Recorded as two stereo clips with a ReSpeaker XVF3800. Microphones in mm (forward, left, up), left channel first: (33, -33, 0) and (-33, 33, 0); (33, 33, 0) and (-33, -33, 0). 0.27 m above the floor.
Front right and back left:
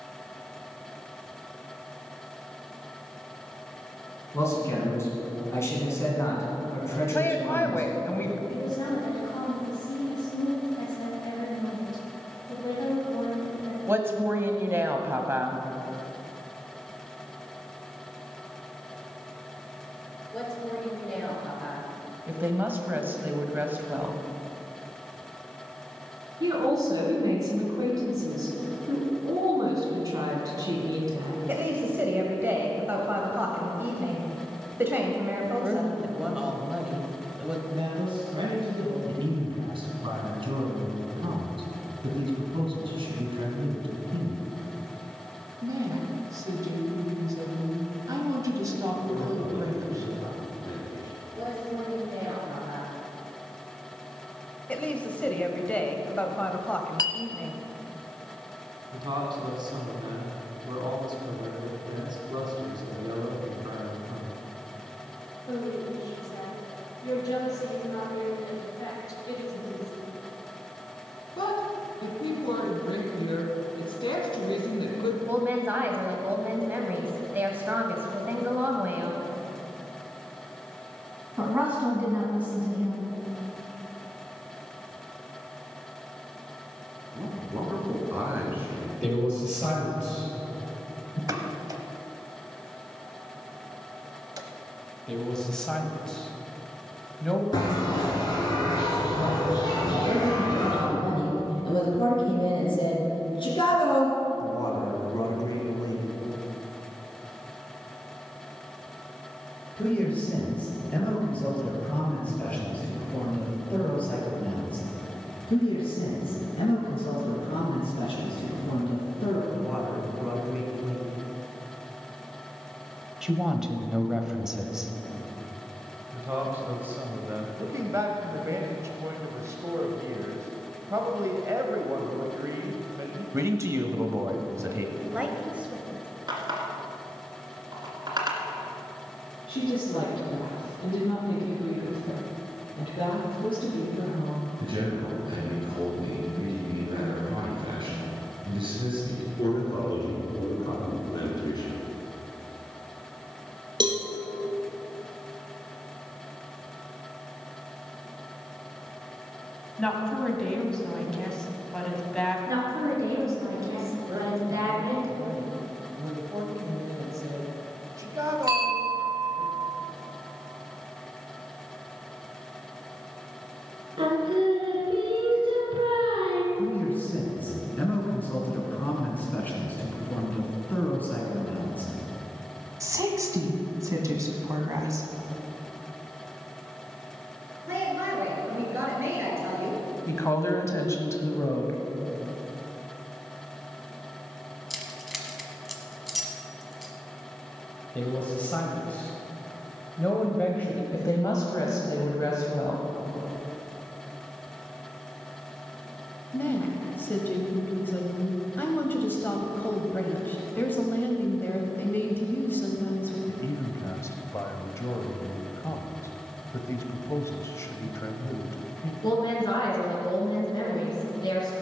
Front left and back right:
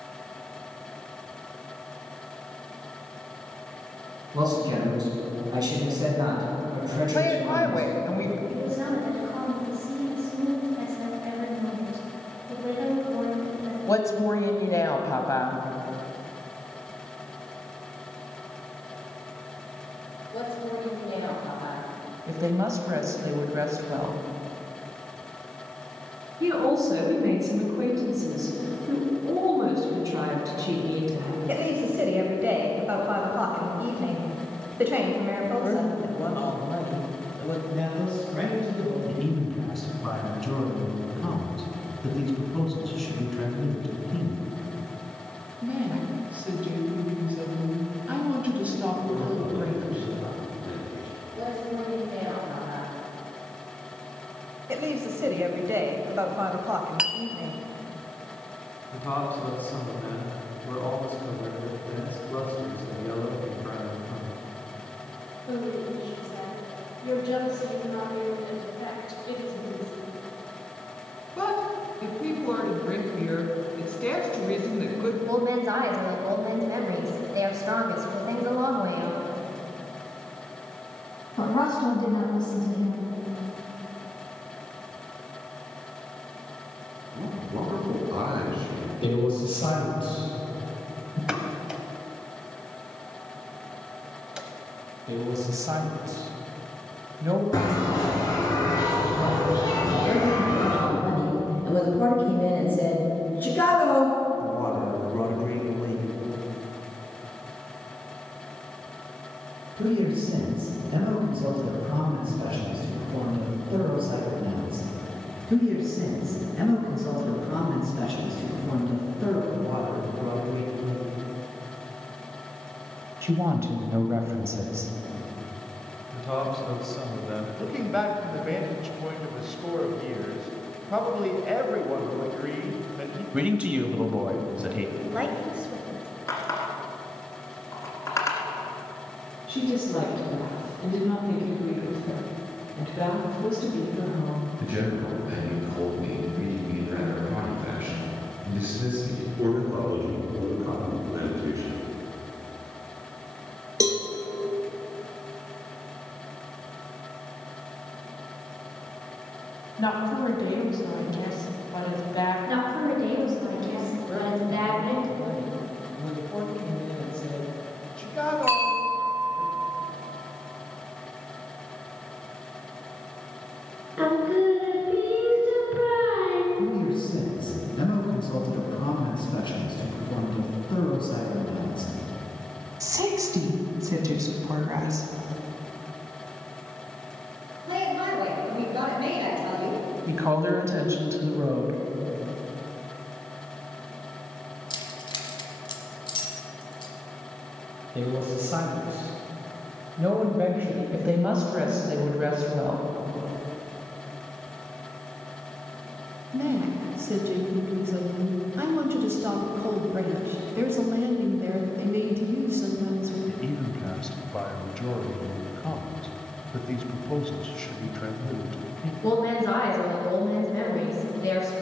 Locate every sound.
4.3 s a man speaking: 100° right, 3 m
7.1 s a woman speaking: 5° left, 1.2 m
8.5 s a woman speaking: 65° right, 2 m
13.9 s a woman speaking: 80° left, 1.2 m
20.3 s a woman speaking: 35° left, 4 m
22.3 s a woman speaking: 170° right, 1.2 m
26.4 s a woman speaking: straight behind, 3 m
31.5 s a woman speaking: 175° left, 1.5 m
35.6 s a woman speaking: 65° left, 1.3 m
37.7 s a man speaking: 155° left, 2.5 m
39.1 s a man speaking: 135° left, 3 m
45.6 s a woman speaking: 155° left, 1.9 m
49.0 s a man speaking: straight ahead, 4 m
51.4 s a woman speaking: 175° right, 4 m
54.7 s a woman speaking: 105° right, 1.2 m
57.0 s a clink: 55° right, 0.9 m
58.9 s a man speaking: 110° left, 2.5 m
65.5 s a woman speaking: 5° left, 4 m
71.4 s a woman speaking: 30° right, 2.5 m
75.3 s a woman speaking: 165° right, 1.2 m
81.4 s a woman speaking: 65° left, 2 m
87.1 s a man speaking: 160° right, 2.5 m
89.0 s a man speaking: 25° left, 4.5 m
91.3 s a pop: 145° left, 1.0 m
95.1 s a man speaking: 125° right, 1.5 m
97.5 s a bell: 5° right, 3 m
100.0 s a woman speaking: 25° right, 3.5 m
104.4 s a man speaking: 15° right, 2 m
109.8 s a man speaking: 120° right, 4.5 m
115.5 s a man speaking: 40° right, 3.5 m
119.5 s a man speaking: 135° right, 3.5 m
123.2 s a woman speaking: 145° right, 1.1 m
126.1 s a man speaking: 125° left, 1.5 m
127.6 s a man speaking: 140° left, 1.0 m
133.3 s a man speaking: 160° left, 1.1 m
135.0 s a woman speaking: straight behind, 1.1 m
136.3 s a running tap: 100° left, 1.9 m
139.5 s a woman speaking: 35° right, 3 m
144.6 s a man speaking: 165° left, 4.5 m
149.4 s a man speaking: 80° right, 3.5 m
153.8 s a cowbell: 170° left, 1.7 m
159.8 s a woman speaking: 35° left, 2 m
162.5 s a woman speaking: 175° right, 3.5 m
164.1 s a woman speaking: 115° left, 1.6 m
168.4 s a bell: 165° left, 2.0 m
174.0 s singing: 155° left, 2 m
176.6 s a man speaking: 25° left, 3 m
182.8 s a woman speaking: straight behind, 1.7 m
187.7 s a woman speaking: 165° right, 3.5 m
190.1 s a woman speaking: 90° right, 1.3 m
194.7 s keys jangling: 45° left, 1.3 m
197.9 s a man speaking: 95° right, 1.3 m
200.9 s a woman speaking: 65° right, 1.3 m
206.3 s a woman speaking: 95° right, 1.2 m
213.3 s a man speaking: 30° right, 1.0 m
219.0 s a woman speaking: 10° right, 3.5 m